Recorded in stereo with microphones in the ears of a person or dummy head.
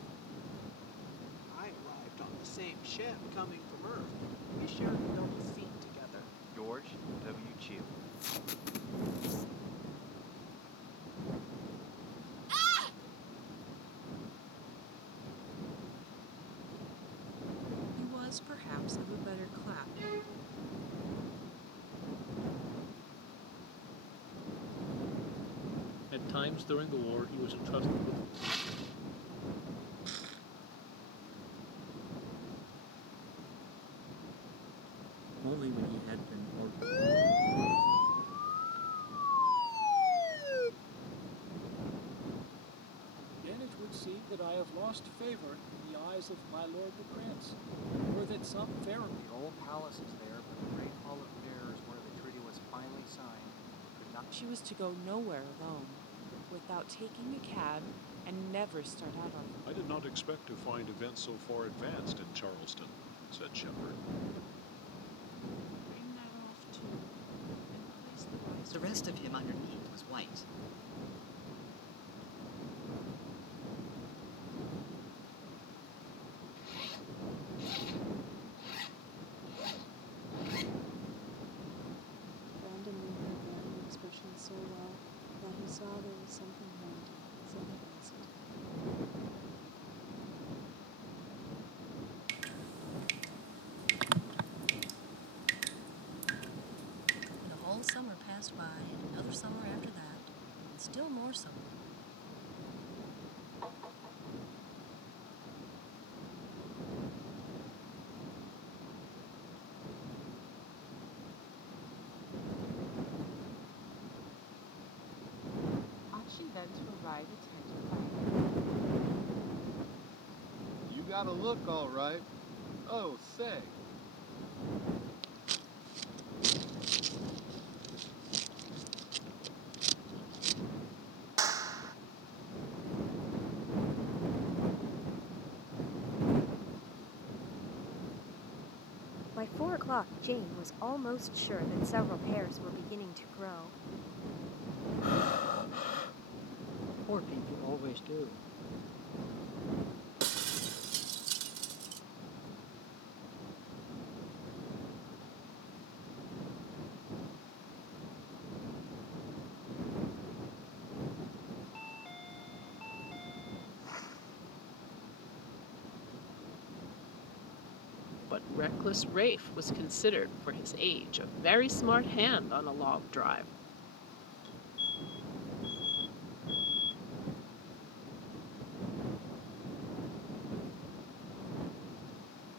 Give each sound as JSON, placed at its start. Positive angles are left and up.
{"t": 1.5, "sound": "a woman speaking", "side_deg": 55}
{"t": 6.5, "sound": "a man speaking", "side_deg": -5}
{"t": 8.0, "sound": "tape being pulled", "side_deg": 60}
{"t": 12.5, "sound": "a scream", "side_deg": -75}
{"t": 18.0, "sound": "a woman speaking", "side_deg": -75}
{"t": 20.0, "sound": "a violin", "side_deg": -45}
{"t": 26.1, "sound": "a man speaking", "side_deg": 85}
{"t": 28.3, "sound": "a whoosh", "side_deg": 0}
{"t": 30.1, "sound": "crushing", "side_deg": -80}
{"t": 35.4, "sound": "a man speaking", "side_deg": -70}
{"t": 36.8, "sound": "a siren", "side_deg": 50}
{"t": 43.4, "sound": "a man speaking", "side_deg": -60}
{"t": 49.2, "sound": "a man speaking", "side_deg": 30}
{"t": 54.3, "sound": "a woman speaking", "side_deg": -45}
{"t": 59.7, "sound": "a man speaking", "side_deg": 70}
{"t": 65.9, "sound": "a woman speaking", "side_deg": 70}
{"t": 68.7, "sound": "a man speaking", "side_deg": 80}
{"t": 76.6, "sound": "a zipper", "side_deg": 55}
{"t": 82.6, "sound": "a woman speaking", "side_deg": -30}
{"t": 92.3, "sound": "dripping", "side_deg": -70}
{"t": 97.4, "sound": "a woman speaking", "side_deg": -85}
{"t": 103.6, "sound": "tapping", "side_deg": -10}
{"t": 116.1, "sound": "a woman speaking", "side_deg": 30}
{"t": 120.9, "sound": "a man speaking", "side_deg": -30}
{"t": 125.2, "sound": "scissors", "side_deg": -45}
{"t": 131.4, "sound": "a clap", "side_deg": -25}
{"t": 139.4, "sound": "a woman speaking", "side_deg": 25}
{"t": 145.0, "sound": "breathing", "side_deg": 50}
{"t": 147.1, "sound": "a man speaking", "side_deg": 50}
{"t": 150.2, "sound": "breaking glass", "side_deg": -75}
{"t": 161.7, "sound": "a chime", "side_deg": -5}
{"t": 163.8, "sound": "a whoosh", "side_deg": 30}
{"t": 168.3, "sound": "a woman speaking", "side_deg": 60}
{"t": 174.4, "sound": "a fire alarm", "side_deg": 65}